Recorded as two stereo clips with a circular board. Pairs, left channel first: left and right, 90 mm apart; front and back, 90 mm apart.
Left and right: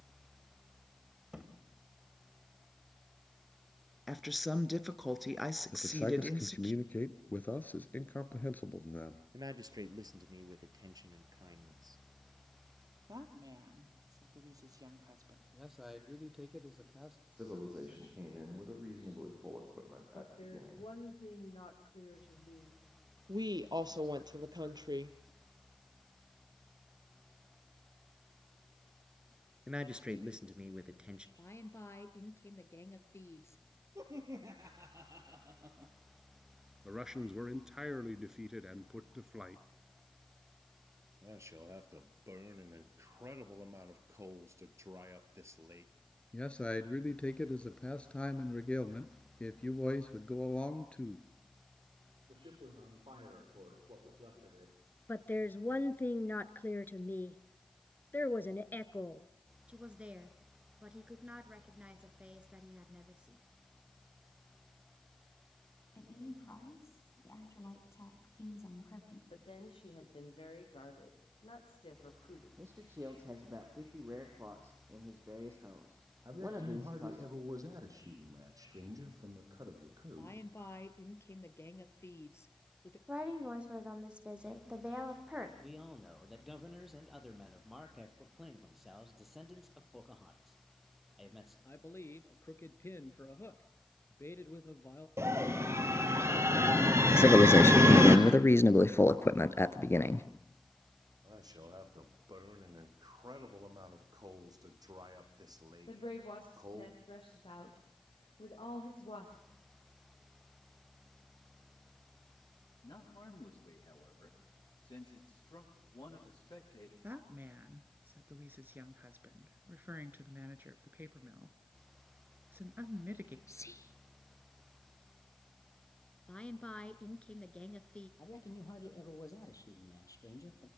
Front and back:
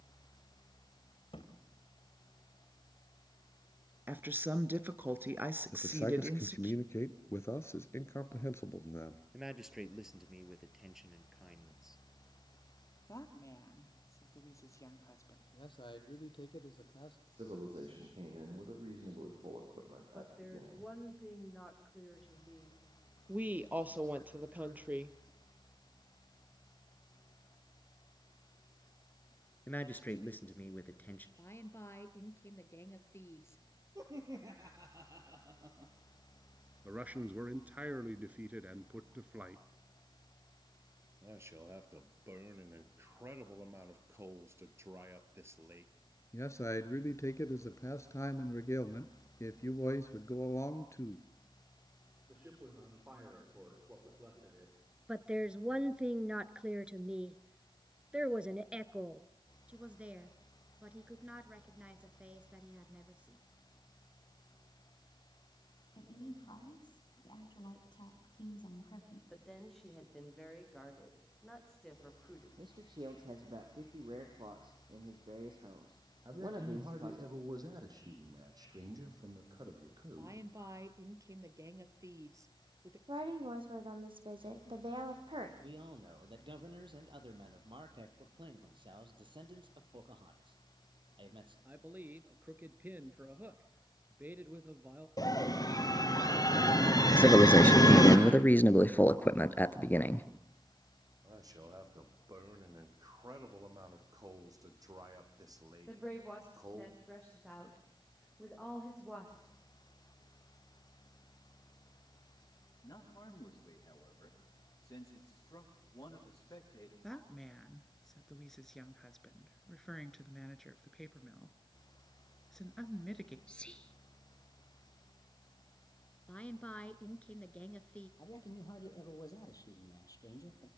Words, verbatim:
After some difficulty, I succeeded in communicate with us is incomprehensible to them. The magistrate listened to me with attention and kindness. That man, said Louise's young husband. Yes, I really take it as a test. Civilization came in with a reasonably full equipment at the beginning. There's one thing not clear to me. We also went to the country. The magistrate listened to me with attention. By and by, in came the gang of thieves. The Russians were entirely defeated and put to flight. I shall have to burn an incredible amount of coals to dry up this lake. Yes, I'd really take it as a pastime and regalement if you boys would go along too. The ship was on fire, of course, what was left of it. But there's one thing not clear to me. There was an echo. She was there, but he could not recognize a face that he had never seen. And any promise? The acolyte tapped keys on the curtain. But then she had been very guarded, not stiff or prudent. Mister Shields has about fifty rare clocks in his various homes. I One of these hardly ever was at a shooting match, stranger, from the cut of your coat. By and by, in came the gang of thieves. With the Riding northward on this visit, the Vale of Perth. We all know that governors and other men of mark have proclaimed themselves descendants of Pocahontas. I have met, I believe, a crooked pin for a hook, baited with a vile... Civilization came in with a reasonably full equipment at the beginning. I shall have to burn an incredible amount of coals to dry up this lake. The brave Washington rushes out with all his water. Not harmlessly, however, since it struck one of the spectators. That man, said Louise's young husband, referring to the manager of the paper mill, is an unmitigated... See? By and by, in came the gang of thieves. I reckon you hardly ever was at a shooting match, stranger.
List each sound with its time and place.
1.3 s a thud: 5° right, 4 m
4.1 s a woman speaking: straight behind, 1.3 m
5.7 s a man speaking: 35° left, 1.3 m
9.3 s a man speaking: 95° right, 1.7 m
13.1 s a woman speaking: 50° right, 3.5 m
15.5 s a man speaking: 5° right, 3 m
17.3 s a man speaking: 165° right, 6 m
20.1 s a woman speaking: 90° left, 6.5 m
23.3 s a woman speaking: 110° right, 1.9 m
29.7 s a man speaking: 30° right, 1.8 m
31.4 s a woman speaking: 45° left, 2.5 m
34.0 s laughter: 135° right, 3 m
36.9 s a man speaking: 160° right, 1.1 m
41.2 s a man speaking: 130° right, 2.5 m
46.3 s a man speaking: 20° left, 1.3 m
52.3 s a man speaking: 110° right, 8 m
55.1 s a woman speaking: 120° left, 1.2 m
59.7 s a woman speaking: 140° right, 1.6 m
66.0 s a woman speaking: 30° left, 9 m
69.3 s a woman speaking: 85° left, 8 m
72.6 s a man speaking: 155° right, 3.5 m
76.2 s a man speaking: 140° right, 5 m
80.2 s a woman speaking: 140° left, 2 m
83.1 s a woman speaking: 170° right, 4.5 m
85.6 s a man speaking: straight behind, 3 m
91.7 s a man speaking: 125° left, 1.5 m
95.2 s a scream: 35° right, 2.5 m
97.2 s a man speaking: 55° left, 1.3 m
101.2 s a man speaking: 135° right, 5 m
105.9 s a woman speaking: 95° left, 6 m
112.8 s a man speaking: 55° left, 8.5 m
117.0 s a woman speaking: 80° right, 1.7 m
123.5 s whispering: 70° left, 1.4 m
126.3 s a woman speaking: 40° left, 1.4 m
128.2 s a man speaking: 45° left, 4 m